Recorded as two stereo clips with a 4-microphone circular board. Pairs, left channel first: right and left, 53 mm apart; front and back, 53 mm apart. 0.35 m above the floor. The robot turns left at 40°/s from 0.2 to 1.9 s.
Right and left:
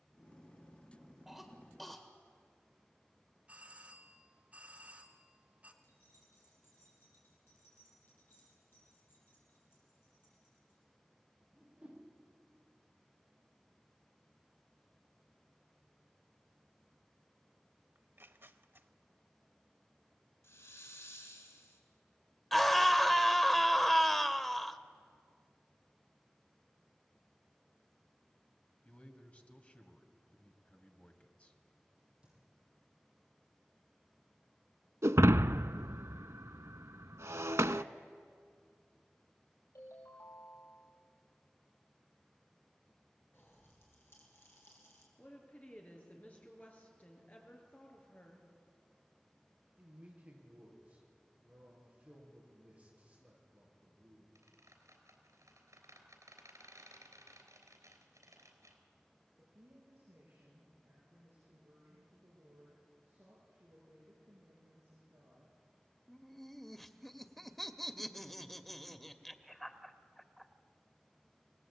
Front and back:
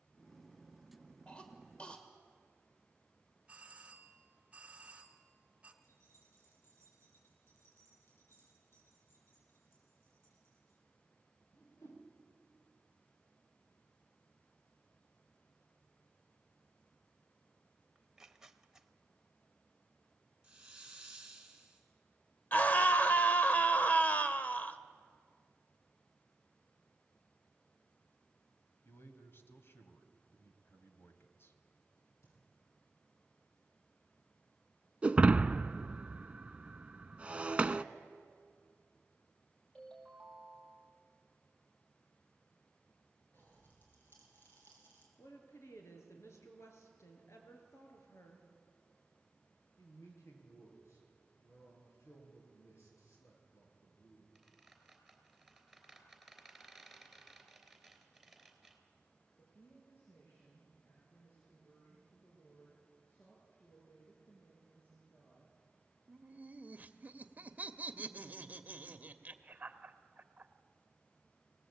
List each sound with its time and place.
1.3 s a cough: 20° left, 1.5 m; by 2.0 s 10° right, 1.5 m
3.5 s a doorbell: 130° left, 2.0 m
5.8 s keys jangling: 40° right, 8.5 m
11.5 s a whoosh: 20° left, 8.5 m
17.9 s tearing paper: 100° left, 0.9 m
20.4 s a hiss: 105° right, 3.5 m
22.5 s a scream: 5° right, 1.1 m
28.9 s a man speaking: 30° right, 2 m
32.0 s a crack: 15° left, 10 m
35.0 s breaking glass: 110° left, 0.6 m
39.8 s a ringtone: 80° right, 7.5 m
43.3 s a pop: 50° right, 4.5 m
45.2 s a woman speaking: 30° right, 5 m
49.8 s a man speaking: 25° left, 8 m
54.4 s a squeak: 85° left, 3.5 m
59.4 s a woman speaking: 40° left, 7.5 m
66.1 s laughter: 175° right, 1.2 m